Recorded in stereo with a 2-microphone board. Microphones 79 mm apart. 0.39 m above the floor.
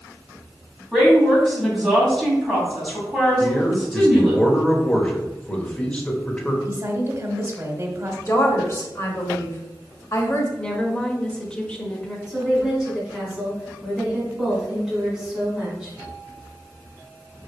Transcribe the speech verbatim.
Framework's an exhausting process, requires Here is the order of worship for the Feast of Paternity. Deciding to come this way, they brought daughters, I believe. I heard, never mind this Egyptian address. So they went to the castle where they had both endured so much.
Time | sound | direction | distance
0.9 | a woman speaking | 5° left (ahead or behind) | 3 m
3.4 | a man speaking | 15° left (ahead or behind) | 1.2 m
6.7 | a woman speaking | 35° right (ahead or behind) | 1.1 m
8.3 | a woman speaking | 40° left (ahead or behind) | 1.4 m
10.6 | a woman speaking | 15° left (ahead or behind) | 1.2 m
12.3 | a woman speaking | 5° right (ahead or behind) | 3 m